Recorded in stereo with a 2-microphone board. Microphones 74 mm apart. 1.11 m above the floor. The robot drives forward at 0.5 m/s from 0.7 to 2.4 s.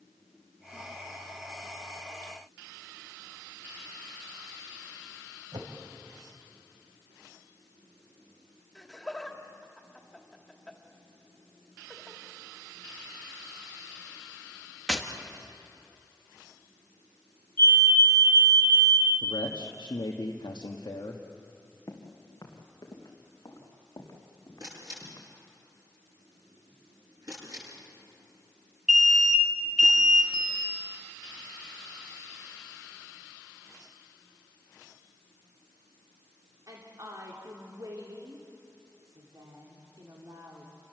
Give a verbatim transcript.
Wretch may be passing fair. And I am waiting, so then in a loud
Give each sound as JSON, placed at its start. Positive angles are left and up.
{"t": 5.5, "sound": "a whoosh", "side_deg": -65, "distance_m": 3.0}
{"t": 8.8, "sound": "laughter", "side_deg": 5, "distance_m": 3.0}
{"t": 14.9, "sound": "tapping", "side_deg": 5, "distance_m": 1.8}
{"t": 17.6, "sound": "a fire alarm", "side_deg": -65, "distance_m": 3.0}
{"t": 19.2, "sound": "a man speaking", "side_deg": 80, "distance_m": 1.6}
{"t": 21.9, "sound": "footsteps", "side_deg": 35, "distance_m": 4.5}
{"t": 24.6, "sound": "a camera shutter", "side_deg": -55, "distance_m": 10.0}
{"t": 28.9, "sound": "an alarm", "side_deg": -5, "distance_m": 2.5}
{"t": 30.3, "sound": "a bicycle bell", "side_deg": 60, "distance_m": 5.5}
{"t": 36.7, "sound": "a woman speaking", "side_deg": -55, "distance_m": 3.0}